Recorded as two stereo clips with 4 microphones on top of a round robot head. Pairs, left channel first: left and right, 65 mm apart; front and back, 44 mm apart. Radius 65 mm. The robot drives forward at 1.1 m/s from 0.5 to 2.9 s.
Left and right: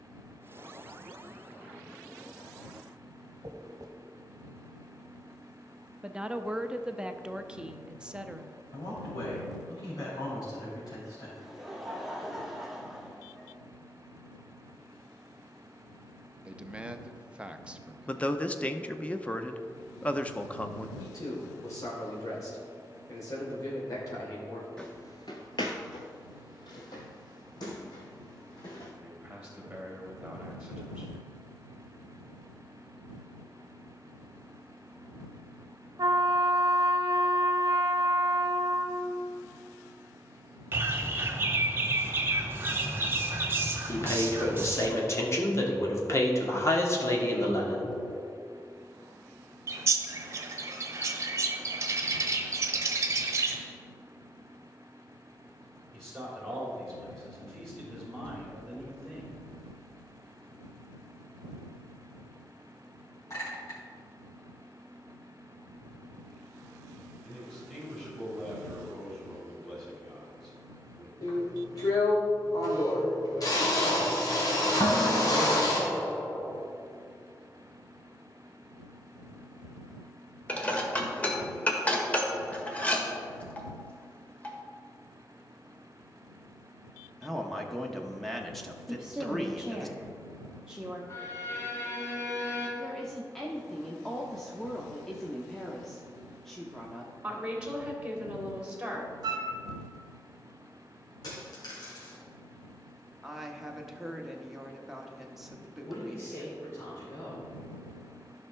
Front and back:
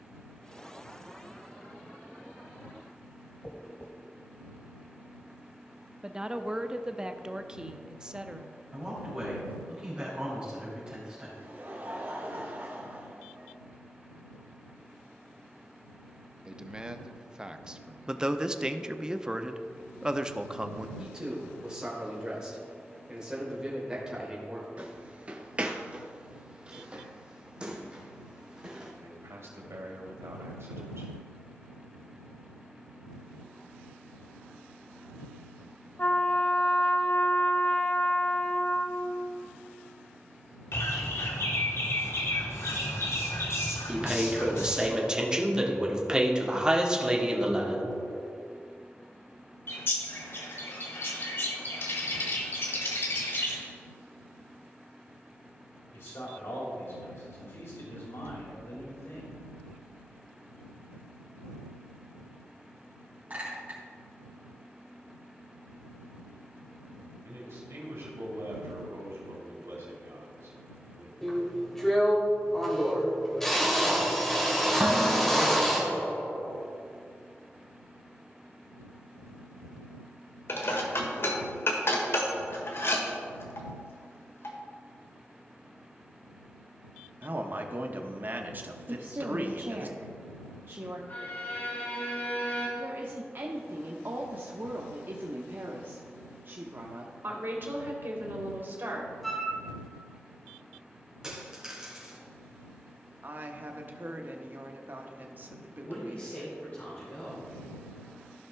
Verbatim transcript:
But not a word of the back door key, et cetera. I walked away, looking back almost at every tenth step. They demand facts from you. But though this danger be averted, others will come when he, too, was somberly dressed, and instead of the vivid necktie he wore... They passed the barrier without accident. He paid her the same attention that he would have paid to the highest lady in the land. He stopped at all of these places and feasted his mind on the new thing. Inextinguishable laughter arose among the blessed gods. To Trill Andor. How am I going to manage to fit three in into this? Sure. There isn't anything in all this world that isn't in Paris, she brought up. Aunt Rachel had given a little start. I haven't heard any yarn about an ensign. It wouldn't be safe for Tom to go.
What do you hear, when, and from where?
3.4 s a dropped coin: 60° right, 1.0 m
6.0 s a woman speaking: 145° right, 0.6 m
8.7 s a man speaking: 115° left, 3.5 m
11.3 s laughter: straight behind, 1.6 m
16.4 s a man speaking: 140° right, 0.6 m
18.1 s a man speaking: 130° left, 0.6 m
21.0 s a man speaking: 110° left, 2.5 m
24.8 s footsteps: 170° left, 0.5 m; by 28.9 s 110° left, 3 m
29.0 s a man speaking: 170° right, 2.5 m
36.0 s a trumpet: 60° right, 0.9 m
40.7 s a bird: 35° right, 0.9 m
43.9 s a man speaking: 115° left, 1.8 m
49.7 s a bird: 50° right, 1.0 m
55.9 s a man speaking: 5° left, 2.5 m
58.2 s an explosion: 165° left, 0.7 m
63.3 s a clink: 125° left, 4 m
67.2 s a man speaking: 175° left, 3.5 m
71.2 s a drill: 80° left, 2.5 m
74.8 s dishes clattering: 125° left, 3 m
80.5 s dishes clattering: 25° left, 1.5 m
87.2 s a man speaking: 175° left, 0.9 m
88.9 s a woman speaking: 165° right, 0.9 m
91.1 s a violin: 45° left, 4 m
92.8 s a woman speaking: 170° left, 1.0 m
97.2 s a woman speaking: 160° right, 2 m
99.2 s a flute: 90° right, 0.9 m
101.2 s a dropped coin: 105° left, 3.5 m
103.2 s a woman speaking: 175° right, 1.0 m
105.8 s a man speaking: 50° left, 3 m